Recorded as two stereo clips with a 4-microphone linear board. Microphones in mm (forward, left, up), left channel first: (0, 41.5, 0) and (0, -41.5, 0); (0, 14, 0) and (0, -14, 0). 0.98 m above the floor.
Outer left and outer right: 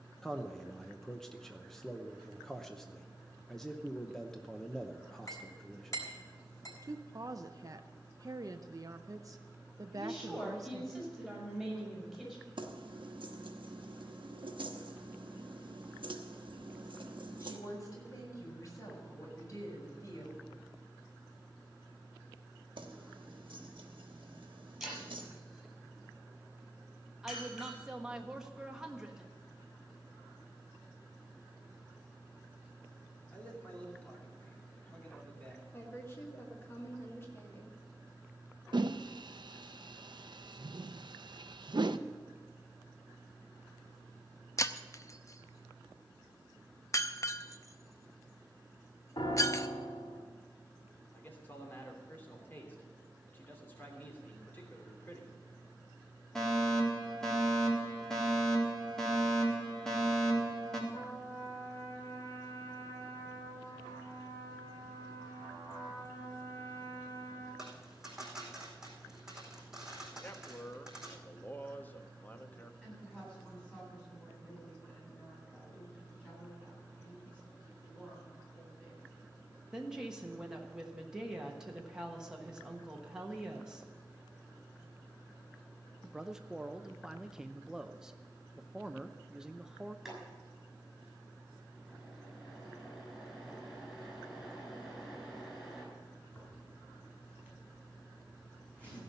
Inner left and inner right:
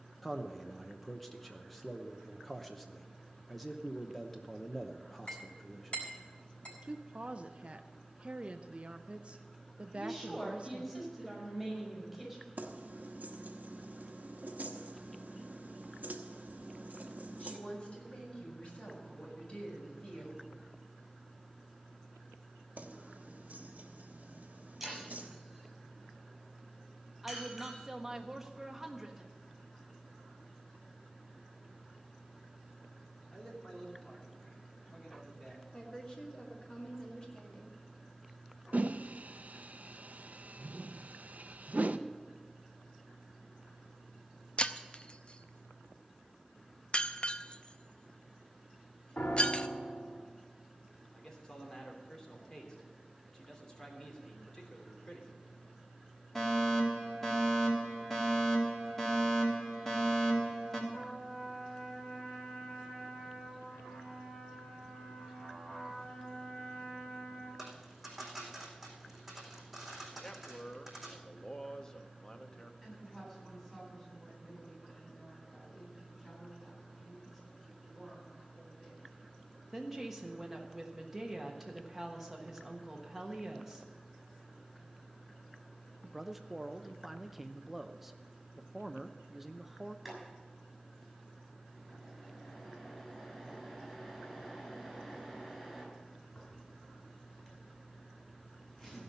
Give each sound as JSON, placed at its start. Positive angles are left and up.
{"t": 0.2, "sound": "a man speaking", "side_deg": 5, "distance_m": 0.8}
{"t": 5.3, "sound": "a clink", "side_deg": 45, "distance_m": 4.0}
{"t": 6.8, "sound": "a woman speaking", "side_deg": -45, "distance_m": 0.5}
{"t": 9.9, "sound": "a woman speaking", "side_deg": 0, "distance_m": 5.5}
{"t": 12.6, "sound": "keys jangling", "side_deg": -85, "distance_m": 1.0}
{"t": 17.4, "sound": "a woman speaking", "side_deg": 40, "distance_m": 6.0}
{"t": 22.8, "sound": "keys jangling", "side_deg": -85, "distance_m": 1.2}
{"t": 24.8, "sound": "breaking glass", "side_deg": 0, "distance_m": 5.5}
{"t": 27.2, "sound": "a woman speaking", "side_deg": -10, "distance_m": 1.5}
{"t": 33.3, "sound": "a man speaking", "side_deg": 15, "distance_m": 3.0}
{"t": 35.7, "sound": "a woman speaking", "side_deg": 30, "distance_m": 2.0}
{"t": 38.7, "sound": "a whoosh", "side_deg": -65, "distance_m": 0.5}
{"t": 44.6, "sound": "breaking glass", "side_deg": 40, "distance_m": 0.5}
{"t": 49.2, "sound": "a piano", "side_deg": 70, "distance_m": 1.5}
{"t": 51.1, "sound": "a man speaking", "side_deg": 25, "distance_m": 3.0}
{"t": 56.4, "sound": "a fire alarm", "side_deg": 10, "distance_m": 3.5}
{"t": 60.9, "sound": "a trumpet", "side_deg": 45, "distance_m": 4.5}
{"t": 67.6, "sound": "a dropped coin", "side_deg": -5, "distance_m": 4.0}
{"t": 70.2, "sound": "a man speaking", "side_deg": 25, "distance_m": 0.9}
{"t": 72.8, "sound": "a woman speaking", "side_deg": 10, "distance_m": 7.5}
{"t": 79.7, "sound": "a woman speaking", "side_deg": -5, "distance_m": 1.3}
{"t": 86.0, "sound": "a man speaking", "side_deg": -5, "distance_m": 0.6}
{"t": 90.0, "sound": "boiling", "side_deg": 0, "distance_m": 6.5}
{"t": 96.3, "sound": "a zipper", "side_deg": 15, "distance_m": 6.0}